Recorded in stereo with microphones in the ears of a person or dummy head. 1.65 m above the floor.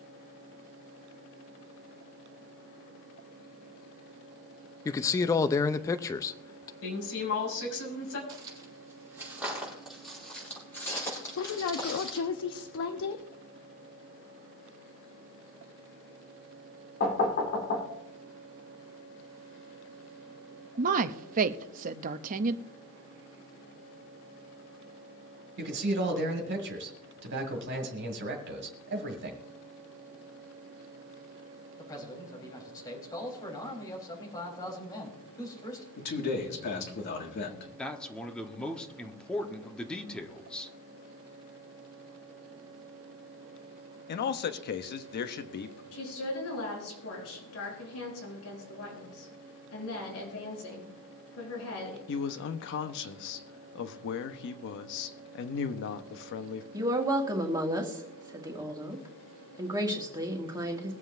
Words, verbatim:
You can see it all there in the pictures. You can see them all six of them and stuff. Wasn't our girl Josie splendid? My faith, said D'Artagnan. You can see it all there in the pictures. Tobacco plants and the insurrectos. Everything. The President of the United States calls for an army of seventy-five thousand men, whose first two days passed without event. That's one of the most important of the details. In all such cases, there should be... She stood in the lattice porch, dark and handsome against the whiteness, and then, advancing, put her head... He was unconscious of where he was, and knew not the friendly... You are welcome among us, said the old oak, and graciously inclined his...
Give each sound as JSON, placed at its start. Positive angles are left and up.
{"t": 4.8, "sound": "a man speaking", "side_deg": 20, "distance_m": 0.5}
{"t": 6.8, "sound": "a woman speaking", "side_deg": 80, "distance_m": 5.0}
{"t": 8.3, "sound": "footsteps", "side_deg": -25, "distance_m": 5.0}
{"t": 11.4, "sound": "a woman speaking", "side_deg": 70, "distance_m": 0.7}
{"t": 17.0, "sound": "knocking", "side_deg": 55, "distance_m": 3.0}
{"t": 20.8, "sound": "a woman speaking", "side_deg": -45, "distance_m": 0.6}
{"t": 25.6, "sound": "a man speaking", "side_deg": -65, "distance_m": 1.6}
{"t": 31.8, "sound": "a man speaking", "side_deg": 20, "distance_m": 3.5}
{"t": 36.0, "sound": "a man speaking", "side_deg": 60, "distance_m": 1.7}
{"t": 37.8, "sound": "a man speaking", "side_deg": 5, "distance_m": 1.0}
{"t": 44.1, "sound": "a man speaking", "side_deg": 55, "distance_m": 0.7}
{"t": 45.9, "sound": "a woman speaking", "side_deg": 80, "distance_m": 6.5}
{"t": 52.1, "sound": "a man speaking", "side_deg": 65, "distance_m": 0.9}
{"t": 56.7, "sound": "a woman speaking", "side_deg": -20, "distance_m": 1.6}